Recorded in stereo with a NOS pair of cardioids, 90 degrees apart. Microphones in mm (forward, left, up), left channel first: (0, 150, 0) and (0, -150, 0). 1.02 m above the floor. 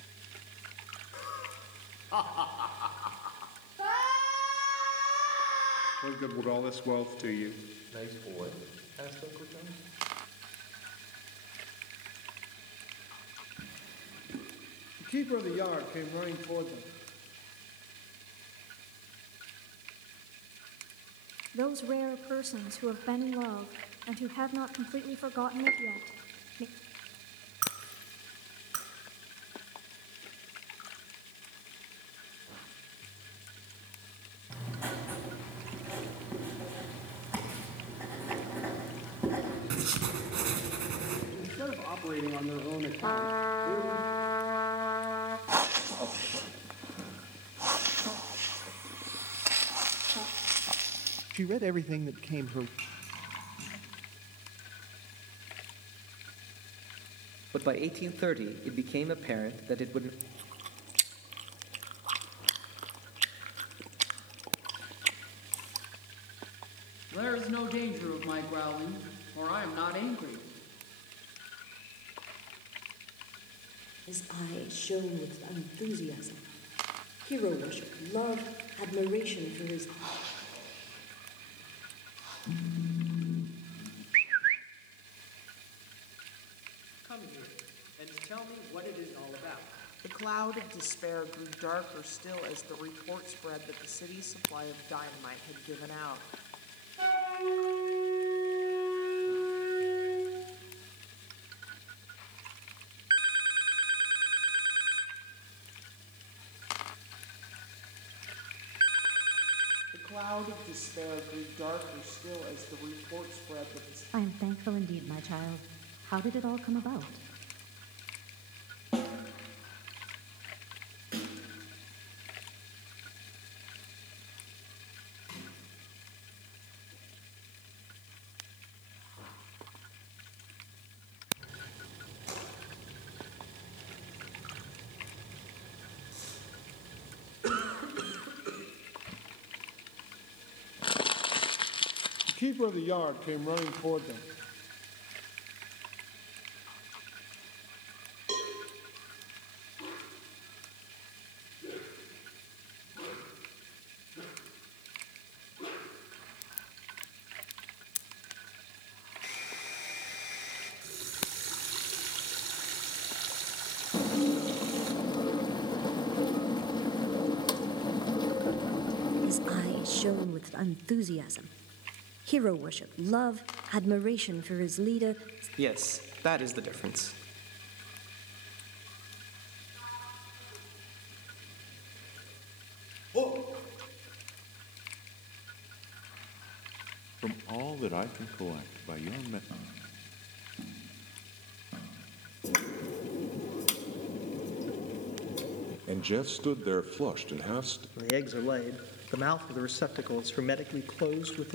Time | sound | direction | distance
1.1 | laughter | 55° left | 2.5 m
3.8 | a shout | 20° right | 4.5 m
6.0 | a man speaking | 45° left | 1.8 m
7.9 | a man speaking | 15° right | 5 m
13.6 | a drawer | 40° right | 2 m
15.0 | a man speaking | 35° left | 2.0 m
21.5 | a woman speaking | 60° right | 1.4 m
25.7 | a piano | 40° right | 1.4 m
27.6 | breaking glass | 55° right | 3 m
34.5 | writing | 5° right | 8.5 m
39.7 | writing | 65° right | 3 m
41.4 | a man speaking | 5° left | 2.5 m
43.0 | a trumpet | 15° left | 1.4 m
45.5 | breathing | 10° right | 0.9 m
51.3 | a man speaking | 25° right | 0.5 m
52.8 | a rattle | 55° right | 8 m
57.5 | a man speaking | 35° right | 1.3 m
60.2 | chewing | 25° right | 0.8 m
67.1 | a woman speaking | 45° left | 2.5 m
74.1 | a woman speaking | 25° left | 3 m
80.0 | breathing | 65° right | 10 m
82.5 | a phone buzzing | 60° left | 1.1 m
84.1 | a bird | 50° right | 0.5 m
87.0 | a woman speaking | 65° left | 3 m
90.0 | a woman speaking | 50° left | 1.6 m
97.0 | a flute | 15° right | 7.5 m
103.1 | a phone ringing | 15° right | 1.2 m
109.9 | a woman speaking | 20° right | 2.5 m
114.1 | a woman speaking | 70° right | 1.0 m
118.9 | a snare drum | straight ahead | 5 m
121.1 | a snare drum | 30° right | 6.5 m
125.3 | a snare drum | 70° left | 6 m
131.4 | a splash | 35° right | 8.5 m
137.4 | a cough | 55° right | 3 m
139.1 | crumpling | 15° left | 0.7 m
142.3 | a man speaking | 20° left | 1.3 m
148.3 | a cowbell | 25° right | 4.5 m
149.8 | a whoosh | 15° left | 6 m
156.4 | a crack | 50° left | 0.9 m
159.2 | a hair dryer | 35° left | 5 m
160.8 | a running tap | 55° right | 2.5 m
163.9 | dishes clattering | 15° left | 0.9 m
169.2 | a woman speaking | 45° right | 0.6 m
175.6 | a man speaking | 70° right | 1.1 m
179.8 | a sliding door | 55° right | 4.5 m
183.1 | a shout | 25° left | 4.5 m
187.2 | a man speaking | 25° left | 1.1 m
189.5 | footsteps | 35° right | 8.5 m
192.4 | a pop | 25° left | 1.1 m
195.9 | a man speaking | 20° right | 1.3 m
198.0 | a man speaking | 40° left | 1.1 m